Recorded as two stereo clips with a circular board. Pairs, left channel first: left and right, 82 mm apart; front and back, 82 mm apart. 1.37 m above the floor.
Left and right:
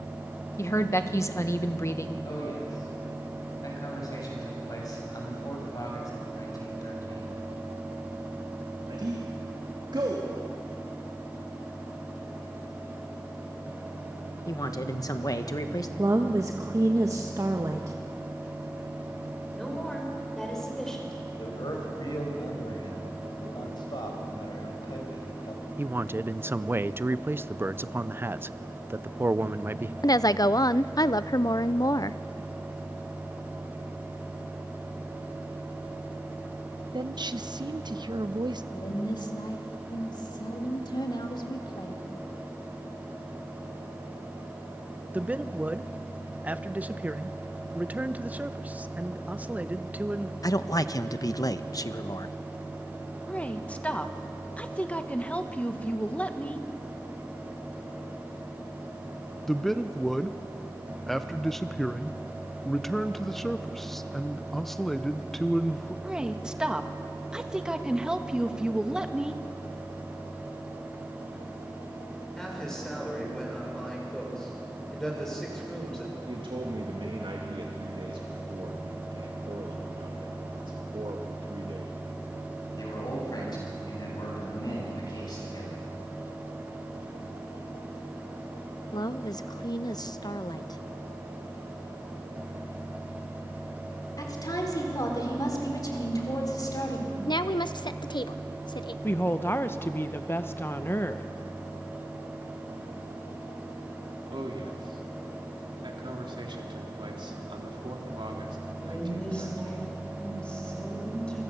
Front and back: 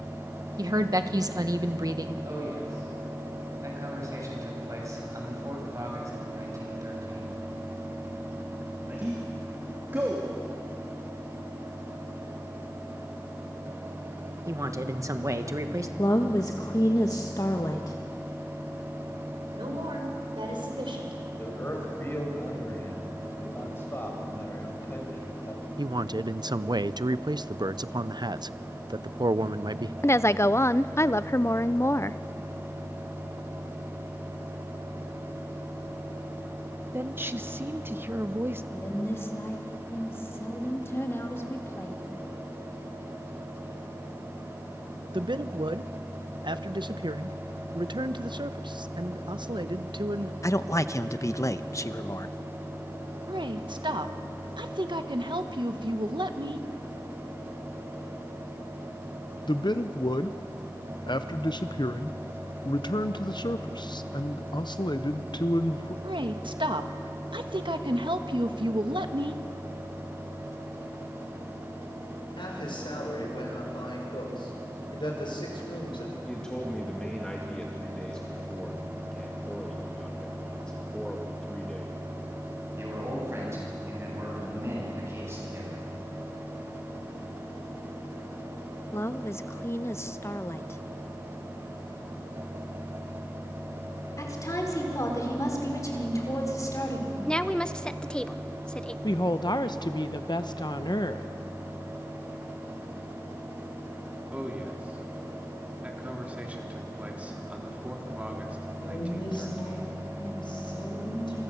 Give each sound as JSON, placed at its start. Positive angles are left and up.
{"t": 0.6, "sound": "a woman speaking", "azimuth_deg": 140, "distance_m": 1.5}
{"t": 2.2, "sound": "a man speaking", "azimuth_deg": 130, "distance_m": 7.0}
{"t": 8.9, "sound": "a man speaking", "azimuth_deg": -115, "distance_m": 3.0}
{"t": 14.5, "sound": "a man speaking", "azimuth_deg": 130, "distance_m": 1.6}
{"t": 16.0, "sound": "a woman speaking", "azimuth_deg": -40, "distance_m": 1.1}
{"t": 19.5, "sound": "a woman speaking", "azimuth_deg": 175, "distance_m": 5.5}
{"t": 21.4, "sound": "a man speaking", "azimuth_deg": 60, "distance_m": 5.5}
{"t": 25.8, "sound": "a man speaking", "azimuth_deg": -155, "distance_m": 0.5}
{"t": 30.0, "sound": "a woman speaking", "azimuth_deg": 55, "distance_m": 0.6}
{"t": 36.9, "sound": "a woman speaking", "azimuth_deg": -120, "distance_m": 0.9}
{"t": 38.7, "sound": "a woman speaking", "azimuth_deg": 60, "distance_m": 2.5}
{"t": 45.1, "sound": "a man speaking", "azimuth_deg": -160, "distance_m": 0.9}
{"t": 50.4, "sound": "a man speaking", "azimuth_deg": 50, "distance_m": 0.9}
{"t": 53.3, "sound": "a woman speaking", "azimuth_deg": 165, "distance_m": 1.5}
{"t": 59.5, "sound": "a man speaking", "azimuth_deg": 0, "distance_m": 0.8}
{"t": 66.0, "sound": "a woman speaking", "azimuth_deg": -170, "distance_m": 1.5}
{"t": 72.4, "sound": "a man speaking", "azimuth_deg": 5, "distance_m": 6.0}
{"t": 76.3, "sound": "a man speaking", "azimuth_deg": -80, "distance_m": 2.5}
{"t": 82.8, "sound": "a man speaking", "azimuth_deg": 125, "distance_m": 9.5}
{"t": 88.9, "sound": "a woman speaking", "azimuth_deg": 55, "distance_m": 0.8}
{"t": 94.2, "sound": "a woman speaking", "azimuth_deg": 45, "distance_m": 5.0}
{"t": 97.3, "sound": "a woman speaking", "azimuth_deg": 80, "distance_m": 0.9}
{"t": 99.0, "sound": "a woman speaking", "azimuth_deg": 25, "distance_m": 0.8}
{"t": 104.3, "sound": "a man speaking", "azimuth_deg": -110, "distance_m": 3.5}
{"t": 108.8, "sound": "a woman speaking", "azimuth_deg": 10, "distance_m": 6.0}